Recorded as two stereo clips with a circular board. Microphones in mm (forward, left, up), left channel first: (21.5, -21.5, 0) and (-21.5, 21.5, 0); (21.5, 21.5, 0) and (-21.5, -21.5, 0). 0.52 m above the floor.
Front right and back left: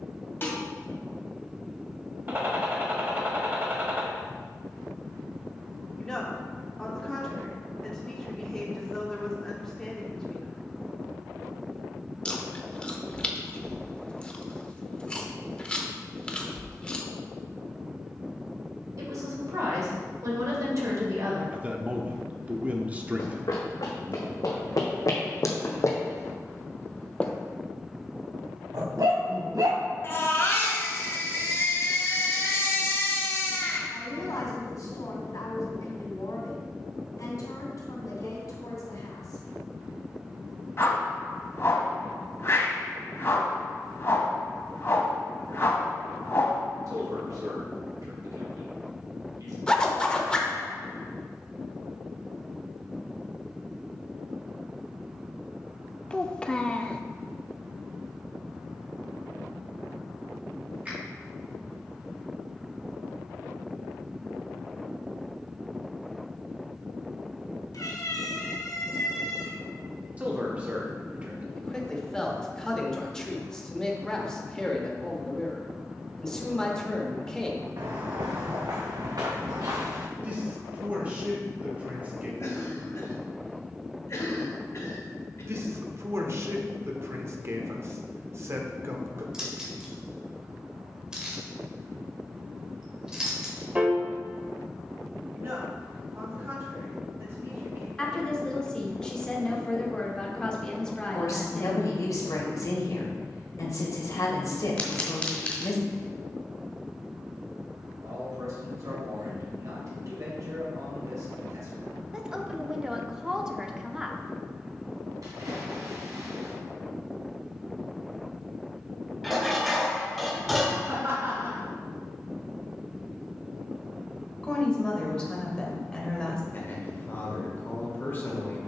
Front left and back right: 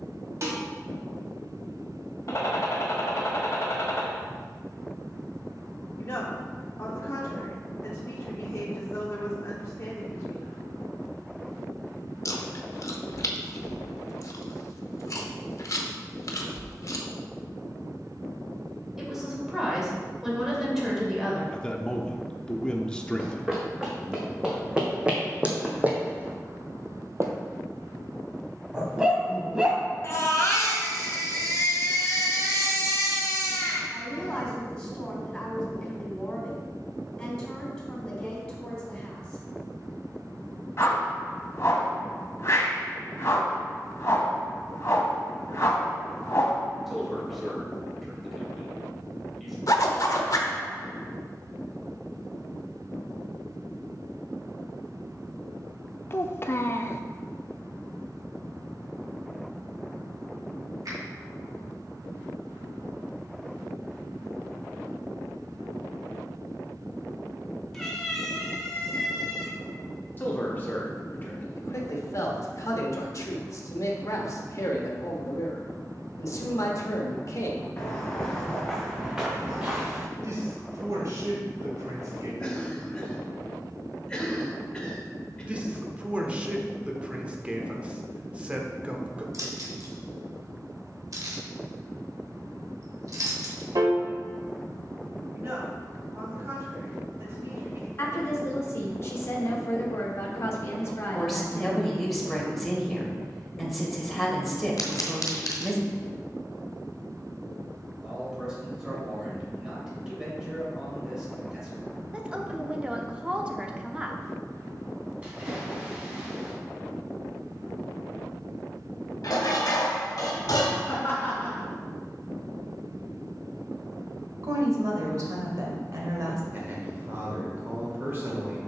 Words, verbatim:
No, on the contrary, and Dmitri behaved as though there was an understanding between them. It was a surprise when one of them turned to the other. At that moment, the wind strengthened. I realized with the storm that I was becoming worried and turned from the gate towards the house. It's all very absurd, returned the captain. He's Papa. Silver, sir, returned. He quickly fell to cutting dry trees to make rafts to carry them over the river. And soon my turn came. This is for a ship that prince gave. This is for a ship the prince gave us, said Gumgum. No, on the contrary, and Dmitri behaved. After this little scene, she said no further word about Crosby and his bride. Of course, nobody knew Sprague was in here, and since his hat and stick were supposed to be missing. All persons are warned not to venture upon this catastrophe. Let's open the window and call to her to come up. Corny's mother was one of them, and her last... Father called personally.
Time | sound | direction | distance
0.4 | dishes clattering | 100° right | 2 m
2.3 | a gunshot | 80° left | 1.4 m
6.0 | a woman speaking | 35° left | 0.8 m
12.2 | chewing | 25° left | 0.8 m
19.0 | a woman speaking | 140° left | 2 m
21.5 | a man speaking | 105° left | 0.7 m
23.2 | running footsteps | 55° right | 2.5 m
28.7 | a dog barking | 145° left | 1.2 m
30.0 | a baby crying | straight ahead | 1.5 m
33.9 | a woman speaking | 35° right | 3 m
40.8 | a whoosh | straight ahead | 1.1 m
46.9 | a man speaking | 135° left | 2.5 m
49.7 | a zipper | 30° left | 0.9 m
56.1 | a child speaking | 25° left | 0.5 m
60.9 | a finger snap | 155° right | 3 m
67.7 | a cat meowing | 40° right | 2 m
70.2 | a man speaking | 80° left | 0.8 m
71.5 | a man speaking | 35° left | 1.2 m
77.8 | footsteps | 110° left | 2 m
80.2 | a man speaking | 160° right | 2.5 m
82.4 | a cough | 30° right | 1.8 m
85.4 | a man speaking | 160° left | 1.0 m
89.3 | keys jangling | 150° right | 1.5 m
93.8 | a piano | 155° right | 0.8 m
95.3 | a woman speaking | straight behind | 3 m
98.0 | a woman speaking | 30° left | 1.1 m
101.1 | a woman speaking | 45° right | 1.9 m
104.8 | a pop | 25° left | 1.5 m
108.0 | a man speaking | 145° left | 3 m
112.1 | a woman speaking | 175° right | 0.7 m
115.2 | a splash | 155° left | 3 m
119.2 | dishes clattering | 45° left | 1.3 m
120.9 | laughter | 95° left | 3 m
124.4 | a woman speaking | 120° right | 1.7 m
126.5 | a man speaking | 90° right | 2 m